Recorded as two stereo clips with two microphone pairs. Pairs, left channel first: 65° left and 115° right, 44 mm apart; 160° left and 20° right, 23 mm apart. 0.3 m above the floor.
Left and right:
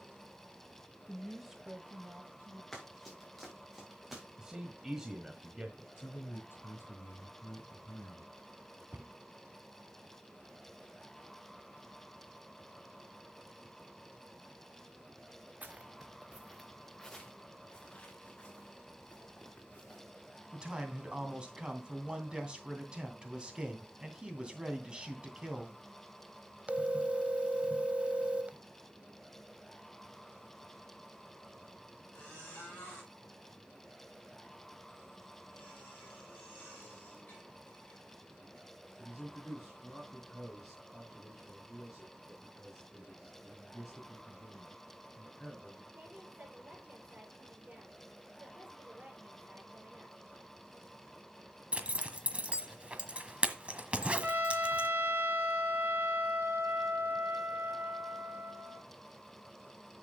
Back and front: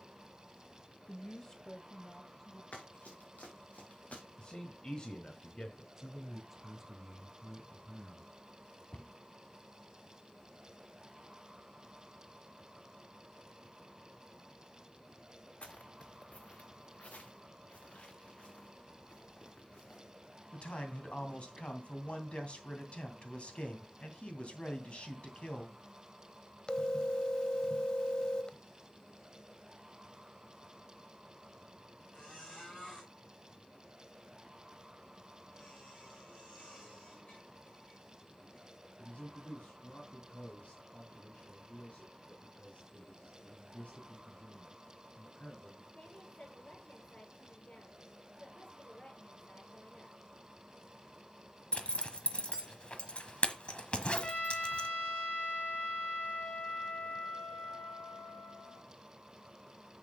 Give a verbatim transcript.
Can you spread them out? It seemed easy enough to get there. Something that tasted like honey. The time had almost come for one desperate attempt to escape, and he was ready to shoot to kill. It is introduced not because population reveals it, but because it is linguistically convenient. And apparently,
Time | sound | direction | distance
1.1 | a woman speaking | 110° left | 1.0 m
2.7 | running footsteps | 150° left | 4 m
4.4 | a man speaking | 170° left | 1.4 m
6.0 | a man speaking | 60° left | 2.5 m
8.9 | a cupboard door | 155° right | 0.8 m
15.6 | footsteps | 165° right | 1.2 m
20.5 | a man speaking | straight behind | 2.5 m
26.7 | a phone ringing | 165° right | 0.6 m
32.1 | a squeak | 120° left | 7 m
39.0 | a man speaking | 150° left | 3.5 m
46.0 | a woman speaking | 170° right | 5.5 m
51.7 | a zipper | 175° right | 1.3 m
54.2 | a trumpet | 155° right | 4 m